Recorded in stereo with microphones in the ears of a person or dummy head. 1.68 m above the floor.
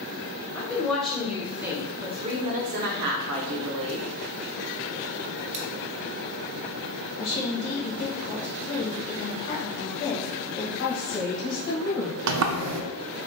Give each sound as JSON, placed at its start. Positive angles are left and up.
{"t": 0.6, "sound": "a woman speaking", "side_deg": 10, "distance_m": 1.6}
{"t": 5.5, "sound": "scissors", "side_deg": -40, "distance_m": 1.2}
{"t": 7.2, "sound": "a woman speaking", "side_deg": 45, "distance_m": 1.7}
{"t": 10.8, "sound": "a woman speaking", "side_deg": 75, "distance_m": 1.4}
{"t": 12.3, "sound": "a sliding door", "side_deg": -75, "distance_m": 0.5}